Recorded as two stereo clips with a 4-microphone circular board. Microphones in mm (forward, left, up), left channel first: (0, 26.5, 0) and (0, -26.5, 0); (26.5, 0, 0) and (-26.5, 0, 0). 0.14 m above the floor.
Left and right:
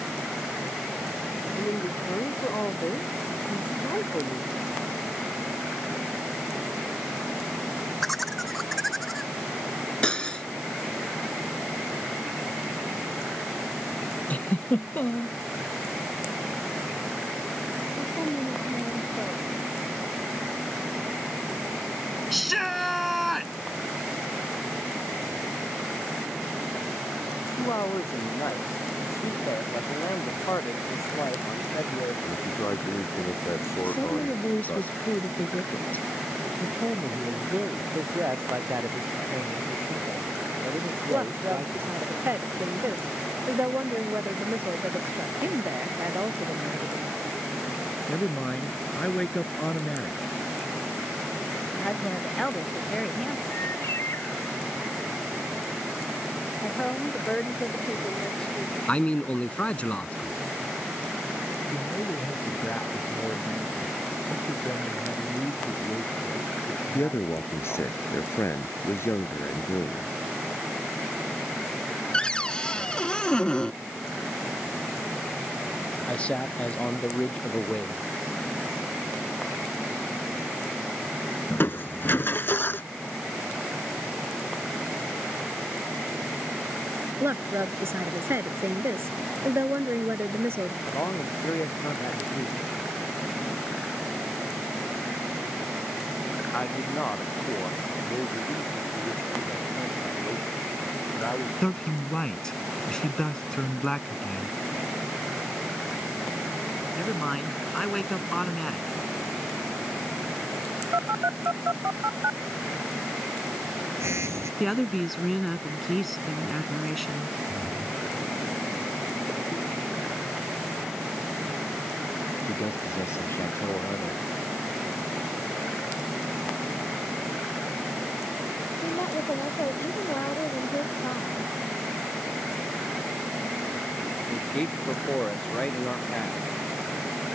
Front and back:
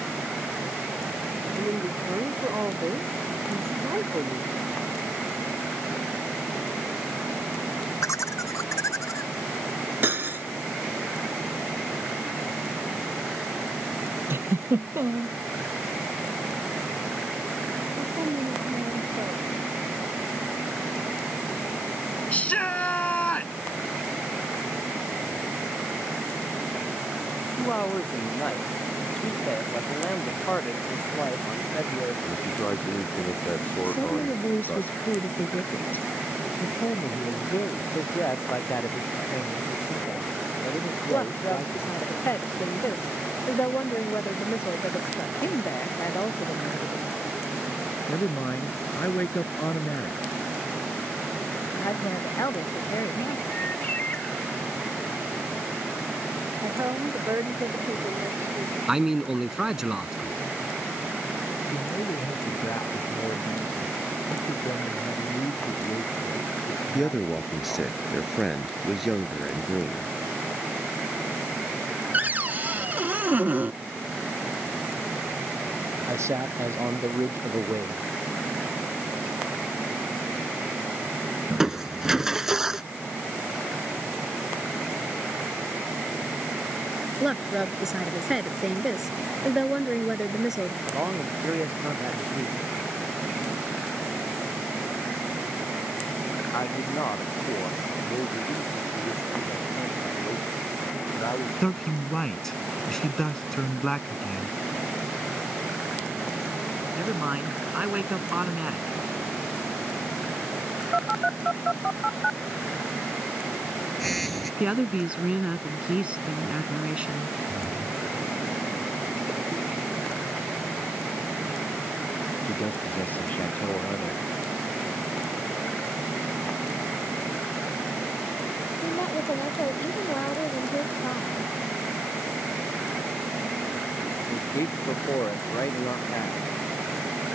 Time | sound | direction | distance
1.6 | a woman speaking | 135° left | ?
8.0 | laughter | straight ahead | ?
10.0 | cutlery clinking | 155° left | ?
14.3 | a giggle | 145° left | ?
18.0 | a woman speaking | 175° left | ?
22.3 | a shout | straight ahead | ?
27.3 | a man speaking | 70° left | ?
32.2 | a man speaking | 55° left | ?
33.8 | a woman speaking | 40° left | ?
36.6 | a man speaking | 25° right | ?
37.9 | a man speaking | 45° right | ?
41.1 | a woman speaking | 45° right | ?
48.1 | a man speaking | 25° left | ?
51.7 | a woman speaking | 10° left | ?
53.5 | a bird | 55° left | ?
56.6 | a woman speaking | 165° left | ?
58.9 | a man speaking | 115° left | ?
61.6 | a man speaking | 20° left | ?
66.9 | a man speaking | 95° left | ?
72.1 | a cupboard door | 150° left | ?
76.1 | a man speaking | 155° left | ?
81.5 | crushing | 105° left | ?
87.2 | a woman speaking | 100° right | ?
90.8 | a man speaking | 120° left | ?
96.5 | a man speaking | 20° left | ?
101.6 | a man speaking | 55° left | ?
107.0 | a man speaking | 165° left | ?
110.9 | a phone buzzing | 90° right | ?
114.6 | a woman speaking | 175° left | ?
117.5 | a splash | 120° left | ?
122.4 | a man speaking | 55° left | ?
128.8 | a woman speaking | 50° left | ?
134.3 | a man speaking | 20° left | ?